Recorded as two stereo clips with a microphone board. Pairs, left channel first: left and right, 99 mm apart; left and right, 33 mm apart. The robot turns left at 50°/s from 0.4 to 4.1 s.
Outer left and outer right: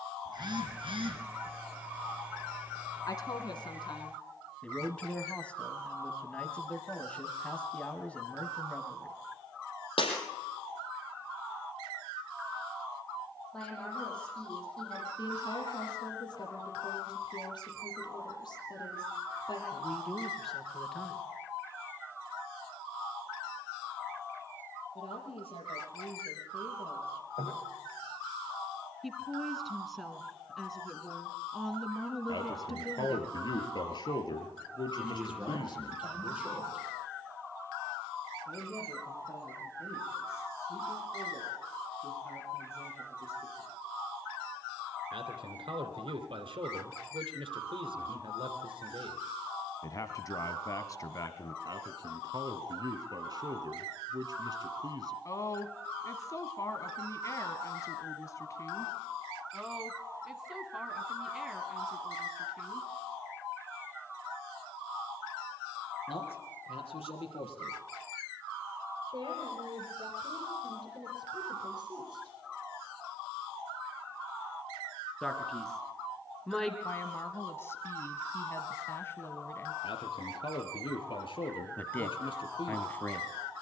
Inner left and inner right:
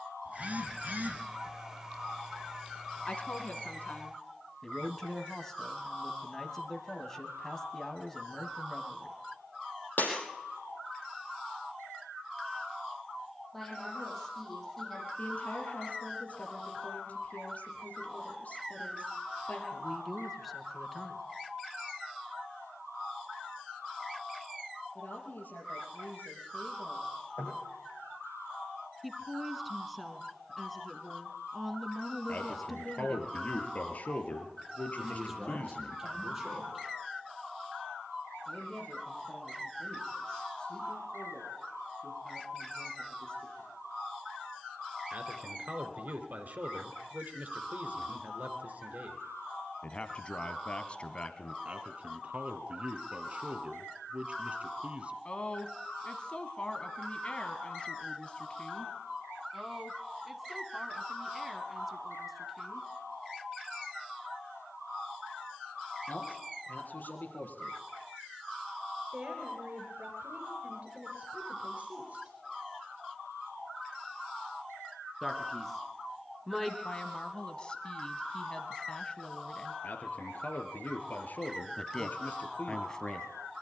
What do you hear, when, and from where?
0.2 s a phone buzzing: 60° right, 3 m; by 1.2 s 100° right, 3 m
3.1 s a woman speaking: 125° left, 2 m; by 4.2 s 75° left, 2 m
4.6 s a man speaking: 10° left (ahead or behind), 1.7 m
10.0 s breaking glass: 65° left (ahead or behind), 5 m
13.5 s a woman speaking: 10° left (ahead or behind), 8 m
15.2 s a woman speaking: 50° left (ahead or behind), 6 m
19.7 s a man speaking: 5° left (ahead or behind), 2.5 m
24.9 s a woman speaking: 80° left, 7 m
27.4 s knocking: 85° left, 10 m
29.0 s a woman speaking: centre (ahead or behind), 1.9 m
32.3 s a man speaking: 50° left (ahead or behind), 4 m
35.0 s a man speaking: 10° right (ahead or behind), 6.5 m
38.5 s a man speaking: 25° left (ahead or behind), 5.5 m
45.1 s a man speaking: 60° right (ahead or behind), 3 m
49.8 s a man speaking: 35° left (ahead or behind), 1.3 m
51.6 s a man speaking: 40° right (ahead or behind), 1.9 m
55.2 s a woman speaking: 35° left (ahead or behind), 1.5 m
59.5 s a woman speaking: 5° right (ahead or behind), 1.8 m
66.1 s a man speaking: 75° left (ahead or behind), 4.5 m
69.1 s a woman speaking: 45° right (ahead or behind), 3.5 m
75.2 s a man speaking: 5° left (ahead or behind), 2 m
76.8 s a woman speaking: 25° left (ahead or behind), 1.2 m
79.8 s a man speaking: 60° left (ahead or behind), 3.5 m
81.8 s a man speaking: 20° left (ahead or behind), 1.1 m